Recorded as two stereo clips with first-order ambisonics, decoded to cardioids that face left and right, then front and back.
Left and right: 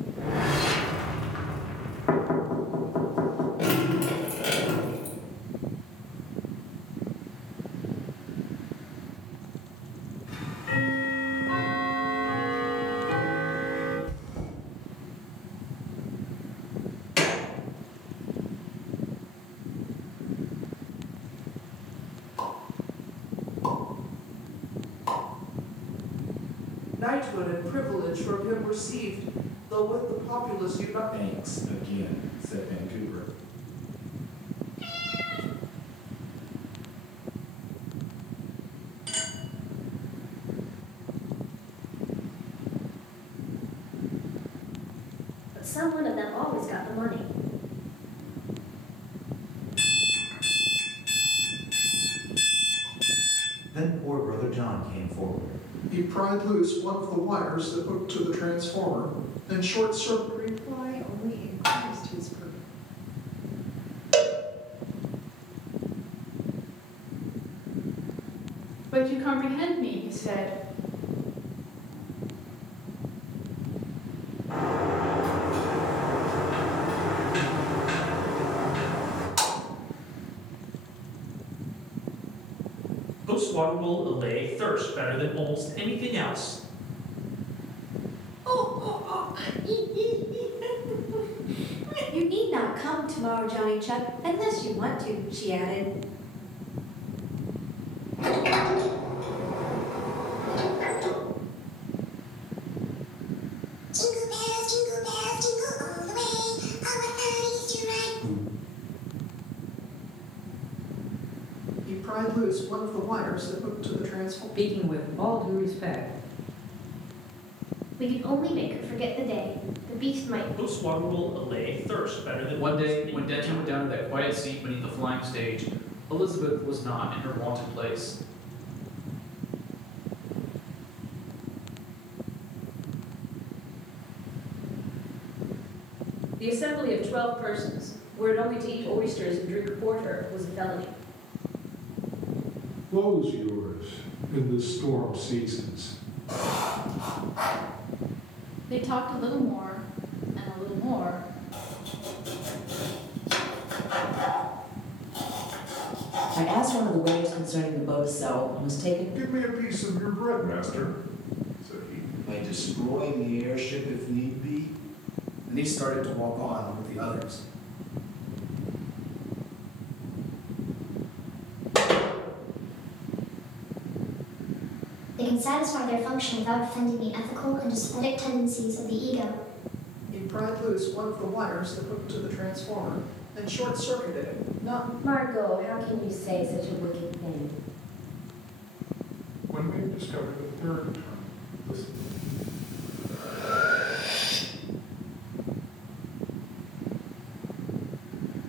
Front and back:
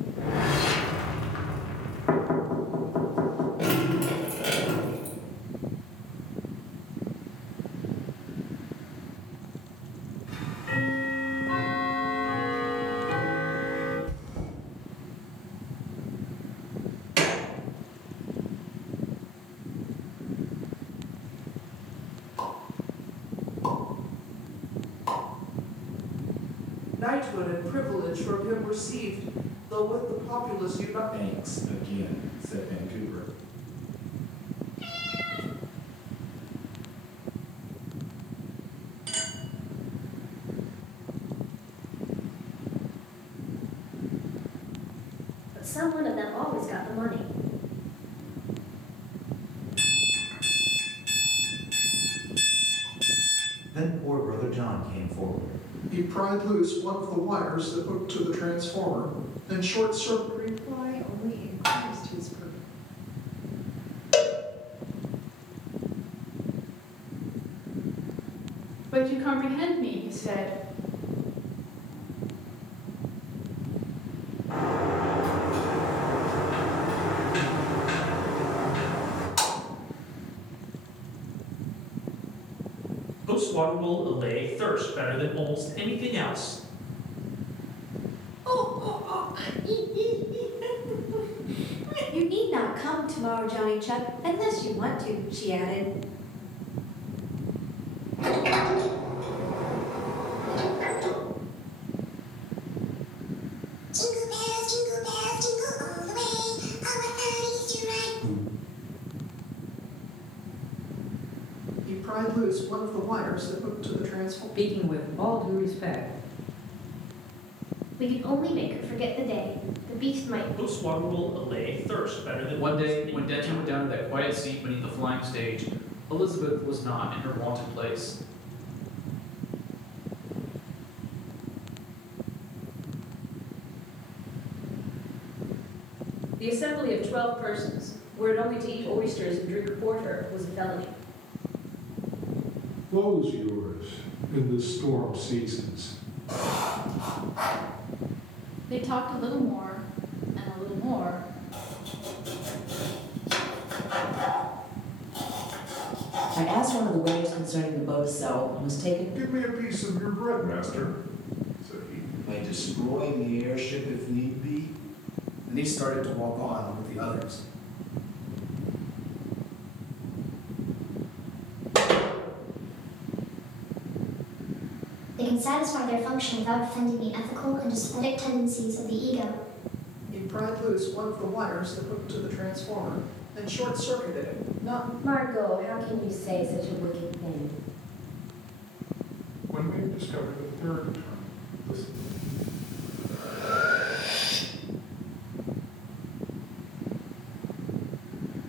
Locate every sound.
0.1 s a whoosh: 15° left, 0.5 m
2.1 s knocking: 60° left, 0.6 m
3.6 s dripping: 90° left, 1.1 m
10.3 s ticking: 60° left, 1.0 m
14.1 s chewing: 165° right, 1.1 m
17.2 s a gunshot: 150° left, 0.6 m
22.4 s a pop: 50° left, 0.9 m
27.0 s a woman speaking: 55° left, 1.0 m
31.1 s a man speaking: 95° left, 1.6 m
34.8 s a cat meowing: 50° left, 1.0 m
39.1 s a clink: 155° right, 0.9 m
45.5 s a woman speaking: 85° left, 1.0 m
49.8 s an alarm clock: 150° left, 0.9 m
53.7 s a man speaking: 130° left, 1.7 m
55.9 s a woman speaking: 110° left, 1.6 m
60.3 s a woman speaking: 20° left, 0.6 m
61.6 s tapping: 120° left, 0.7 m
64.1 s a cowbell: 45° right, 0.7 m
68.9 s a woman speaking: 50° left, 1.1 m
74.5 s a sliding door: 20° left, 0.7 m
79.4 s a splash: 65° right, 1.2 m
83.3 s a man speaking: 60° right, 1.3 m
88.5 s laughter: 145° right, 1.2 m
92.1 s a woman speaking: 25° right, 0.8 m
98.2 s a sliding door: 120° left, 1.7 m
103.9 s singing: 40° left, 0.8 m
108.2 s breathing: 165° left, 1.4 m
111.8 s a woman speaking: 150° left, 1.3 m
114.5 s a man speaking: straight ahead, 0.6 m
118.0 s a woman speaking: 20° right, 0.8 m
120.6 s a man speaking: 95° left, 0.6 m
122.6 s a man speaking: 20° left, 0.8 m
136.4 s a woman speaking: straight ahead, 1.2 m
142.9 s a man speaking: 155° left, 1.3 m
146.3 s writing: 60° left, 1.3 m
148.7 s a woman speaking: 125° left, 0.6 m
151.5 s chopping: 65° left, 0.8 m
156.4 s a woman speaking: 125° left, 0.7 m
159.2 s a man speaking: 75° left, 1.0 m
162.3 s a man speaking: 65° right, 1.3 m
165.5 s a man speaking: 20° right, 0.8 m
171.8 s a door slam: 170° right, 0.8 m
175.2 s a woman speaking: 125° left, 1.6 m
180.1 s a woman speaking: 135° right, 1.3 m
185.0 s a woman speaking: 80° left, 0.8 m
189.5 s a man speaking: 65° left, 1.4 m
191.9 s breathing: 30° left, 0.8 m